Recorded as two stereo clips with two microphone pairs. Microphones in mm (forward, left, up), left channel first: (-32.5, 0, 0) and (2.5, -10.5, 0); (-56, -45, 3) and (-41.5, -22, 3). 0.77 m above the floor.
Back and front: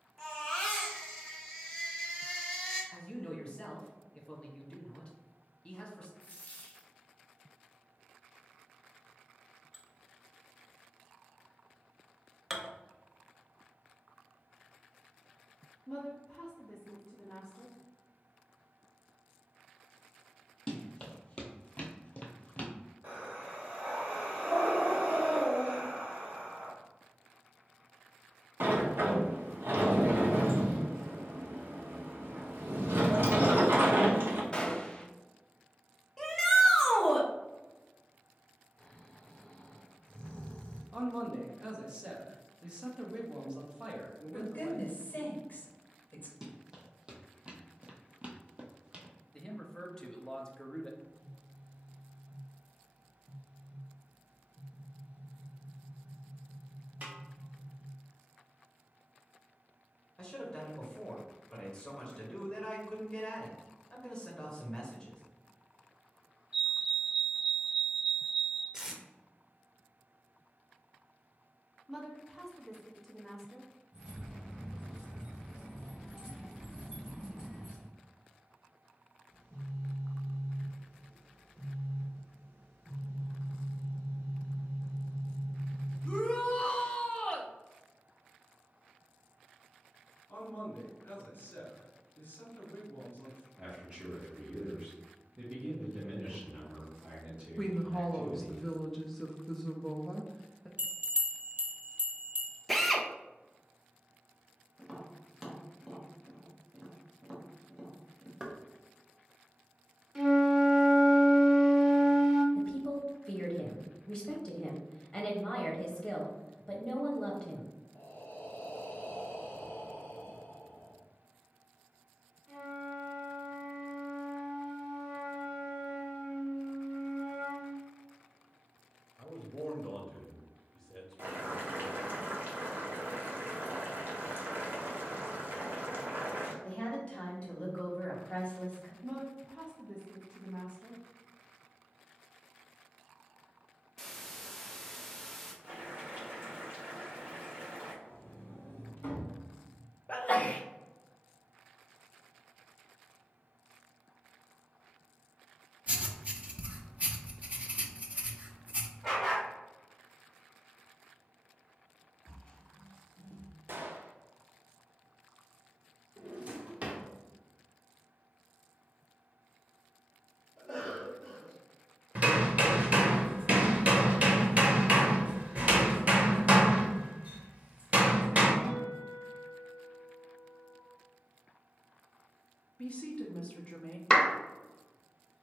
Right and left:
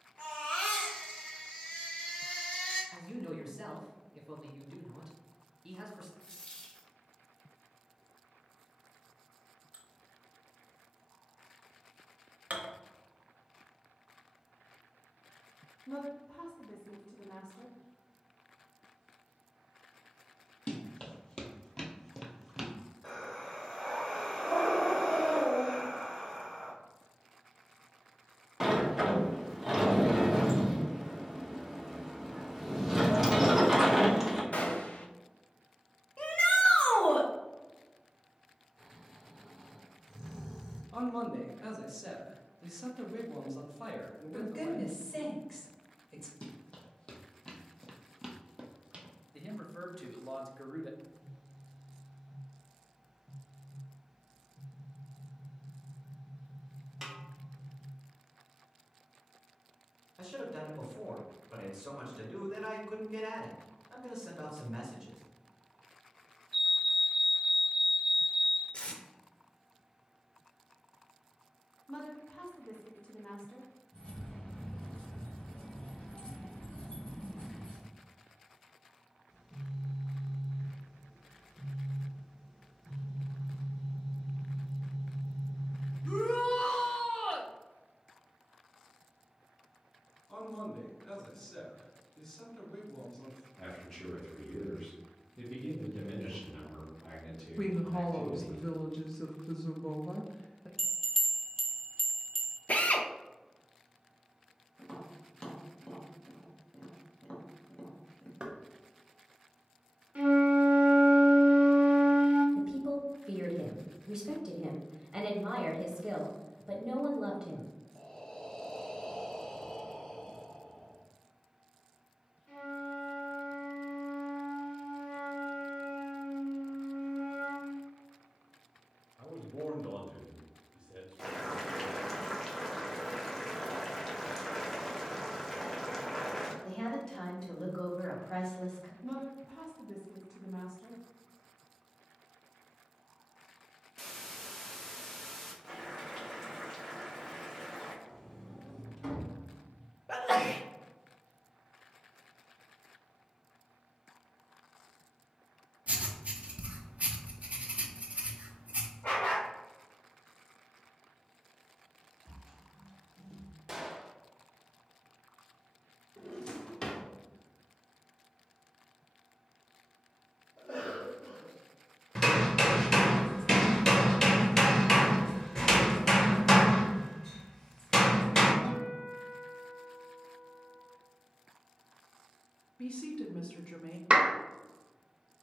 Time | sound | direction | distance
0.2 | a baby crying | 115° right | 1.7 m
2.9 | a man speaking | 125° left | 1.1 m
6.2 | a dropped coin | 155° right | 1.3 m
9.7 | dishes clattering | 65° left | 0.8 m
15.9 | a woman speaking | 130° right | 1.0 m
20.7 | running footsteps | 140° right | 1.2 m
23.0 | breathing | 50° right | 1.5 m
28.6 | a sliding door | 30° right | 0.8 m
34.5 | a gunshot | 135° right | 0.6 m
36.2 | a shout | 115° right | 0.9 m
38.8 | snoring | 135° left | 0.9 m
40.9 | a man speaking | 25° right | 0.9 m
44.3 | a woman speaking | 175° left | 1.3 m
46.4 | running footsteps | 95° right | 1.6 m
49.3 | a man speaking | 155° right | 0.6 m
51.0 | a phone buzzing | 35° right | 0.6 m
57.0 | a snare drum | 25° right | 0.9 m
60.2 | a man speaking | 120° left | 1.0 m
66.5 | a fire alarm | 70° right | 1.9 m
68.7 | tape being pulled | 95° right | 0.7 m
71.9 | a woman speaking | 105° right | 1.1 m
73.9 | keys jangling | 85° right | 1.4 m
79.3 | a phone buzzing | 35° right | 1.3 m
86.0 | a shout | 140° right | 0.9 m
90.3 | a man speaking | 175° left | 1.7 m
93.6 | a man speaking | 60° right | 1.2 m
97.6 | a woman speaking | 115° right | 0.6 m
100.8 | a bell | 50° right | 0.5 m
102.7 | a drill | 110° right | 0.5 m
104.8 | tapping | 95° right | 0.9 m
108.4 | knocking | 35° left | 0.7 m
110.2 | a flute | 60° left | 0.6 m
112.5 | a woman speaking | 115° left | 1.0 m
118.0 | breathing | straight behind | 0.8 m
122.5 | a flute | 85° right | 1.8 m
129.2 | a man speaking | 95° left | 0.8 m
131.2 | boiling | 45° right | 0.8 m
136.6 | a woman speaking | 160° right | 1.3 m
139.0 | a woman speaking | 50° right | 0.9 m
144.0 | a hiss | 130° right | 0.8 m
145.6 | boiling | 50° right | 1.8 m
148.0 | a sliding door | 165° left | 1.5 m
150.1 | a sneeze | 160° left | 0.5 m
155.9 | writing | 30° left | 0.5 m
159.0 | a dog barking | 105° right | 1.9 m
162.3 | footsteps | 95° left | 0.9 m
163.7 | a gunshot | 20° right | 0.5 m
166.2 | a drawer | 70° right | 0.7 m
170.6 | a cough | 120° right | 1.8 m
172.2 | hammering | 60° right | 0.8 m
178.6 | a guitar | 90° right | 1.6 m
182.8 | a woman speaking | 150° right | 0.9 m
184.1 | a clap | 95° left | 0.6 m